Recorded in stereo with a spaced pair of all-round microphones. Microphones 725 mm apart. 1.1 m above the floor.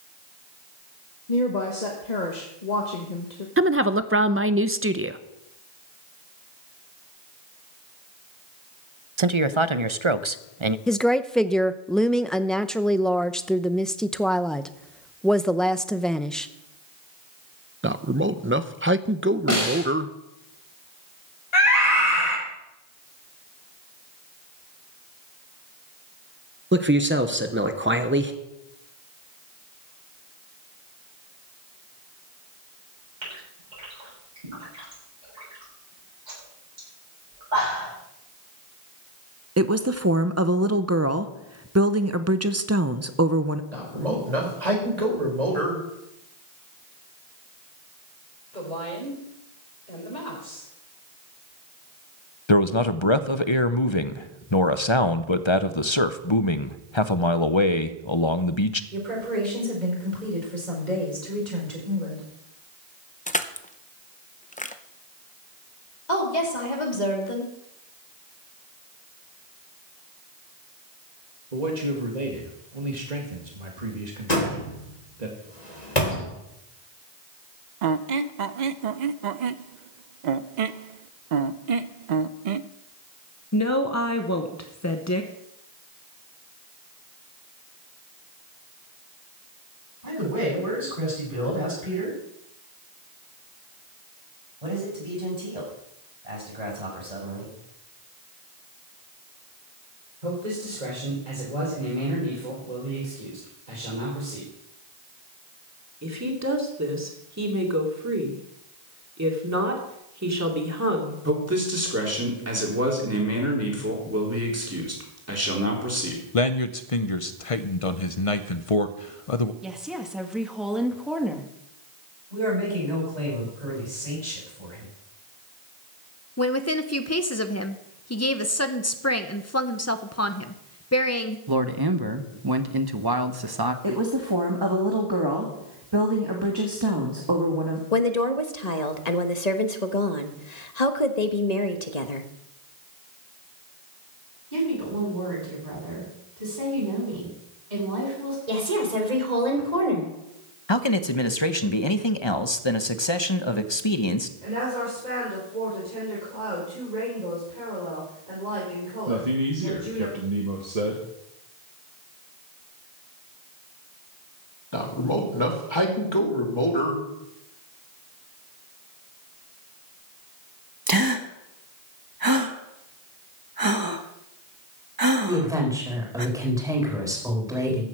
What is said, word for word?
Nearby sat Parrish, watching him too. Come and have a look round my new studio. Listen to your thought of your strokes, and his great figure, looming unnaturally large through the misty twilight, was the last to vanish. Not remote enough. I can go remoter. Look for yourself, said Miller quietly. It was the form of a little girl building a bridge of stones over one. Not remote enough. I can go remoter. The lion and the mouse. There was not a breath of air moving, nor a sound but that of the surf booming half a mile away along the beach. Your preparations have been completed for some days to return to England. Oh, yes, I have observed them. But what you have related only strengthens my previous conclusion that No, I won't, said Dick. By the way, where is Crusty Bill? Asked Peter. What is it to be genteel? Asked a grasshopper suddenly. Hope this discretion, as it was in a manner needful, will be excused. I shall now proceed. If he does this, he may go free. If not, he shall be hung. Hope this discretion, as it was in a manner needful, will be excused. I shall now proceed. Lanyard's fingers tightened on his knife and fork. Otherwise, yes, yes, every hole and corner. We are making no claim of early saintship for him. When within a few paces of him, he gave a sudden spring and flung himself upon him, burying... Lord Amber went into wild society. It was the form of a little girl building a bridge of stones over one of... When the door was tiled and when the servants were gone, how could they be married together? Give me but one word, dear brother, to say you know me. In life will... Yes, yes, every hole and corner. How can its administration be anything else than a succession of expedients? And as our span doth thwart a tender cloud, two rainbows parallel and like in color. Nothing easier, Captain Nemo said. Not remote enough. I can go remoter. The adventure of the cantankerous old lady.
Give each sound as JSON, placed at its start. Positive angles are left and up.
{"t": 1.3, "sound": "a woman speaking", "side_deg": 70, "distance_m": 1.5}
{"t": 3.6, "sound": "a woman speaking", "side_deg": -20, "distance_m": 0.6}
{"t": 9.2, "sound": "a man speaking", "side_deg": -45, "distance_m": 0.6}
{"t": 10.9, "sound": "a woman speaking", "side_deg": 0, "distance_m": 0.5}
{"t": 17.8, "sound": "a man speaking", "side_deg": -20, "distance_m": 0.5}
{"t": 19.5, "sound": "a snare drum", "side_deg": -25, "distance_m": 4.0}
{"t": 21.5, "sound": "a scream", "side_deg": 60, "distance_m": 4.5}
{"t": 26.7, "sound": "a man speaking", "side_deg": -15, "distance_m": 0.8}
{"t": 33.2, "sound": "a gasp", "side_deg": -85, "distance_m": 7.5}
{"t": 39.6, "sound": "a woman speaking", "side_deg": -20, "distance_m": 0.7}
{"t": 43.7, "sound": "a man speaking", "side_deg": -60, "distance_m": 4.5}
{"t": 48.5, "sound": "a woman speaking", "side_deg": 80, "distance_m": 5.0}
{"t": 52.5, "sound": "a man speaking", "side_deg": 40, "distance_m": 0.7}
{"t": 58.9, "sound": "a woman speaking", "side_deg": -75, "distance_m": 5.5}
{"t": 63.3, "sound": "crushing", "side_deg": 10, "distance_m": 0.6}
{"t": 66.1, "sound": "a woman speaking", "side_deg": 70, "distance_m": 3.0}
{"t": 71.5, "sound": "a man speaking", "side_deg": -70, "distance_m": 2.5}
{"t": 74.3, "sound": "a door slam", "side_deg": 65, "distance_m": 3.0}
{"t": 77.8, "sound": "a squeak", "side_deg": -75, "distance_m": 0.6}
{"t": 83.5, "sound": "a woman speaking", "side_deg": 25, "distance_m": 0.9}
{"t": 90.0, "sound": "a man speaking", "side_deg": -60, "distance_m": 8.5}
{"t": 94.6, "sound": "a man speaking", "side_deg": -55, "distance_m": 7.5}
{"t": 100.2, "sound": "a man speaking", "side_deg": -65, "distance_m": 4.0}
{"t": 106.0, "sound": "a woman speaking", "side_deg": -20, "distance_m": 2.5}
{"t": 111.2, "sound": "a man speaking", "side_deg": -20, "distance_m": 3.5}
{"t": 116.3, "sound": "a man speaking", "side_deg": 50, "distance_m": 0.6}
{"t": 119.6, "sound": "a woman speaking", "side_deg": 0, "distance_m": 1.7}
{"t": 122.3, "sound": "a man speaking", "side_deg": -70, "distance_m": 7.0}
{"t": 126.4, "sound": "a woman speaking", "side_deg": 20, "distance_m": 0.9}
{"t": 131.5, "sound": "a man speaking", "side_deg": -30, "distance_m": 1.1}
{"t": 133.8, "sound": "a woman speaking", "side_deg": -35, "distance_m": 1.8}
{"t": 137.9, "sound": "a woman speaking", "side_deg": 65, "distance_m": 1.2}
{"t": 144.5, "sound": "a woman speaking", "side_deg": -85, "distance_m": 8.0}
{"t": 148.5, "sound": "a woman speaking", "side_deg": -65, "distance_m": 3.5}
{"t": 150.7, "sound": "a man speaking", "side_deg": 40, "distance_m": 0.9}
{"t": 154.4, "sound": "a woman speaking", "side_deg": -70, "distance_m": 4.5}
{"t": 159.1, "sound": "a man speaking", "side_deg": -60, "distance_m": 1.6}
{"t": 164.7, "sound": "a man speaking", "side_deg": 35, "distance_m": 3.0}
{"t": 170.9, "sound": "a gasp", "side_deg": -30, "distance_m": 1.0}
{"t": 175.3, "sound": "a woman speaking", "side_deg": -5, "distance_m": 4.0}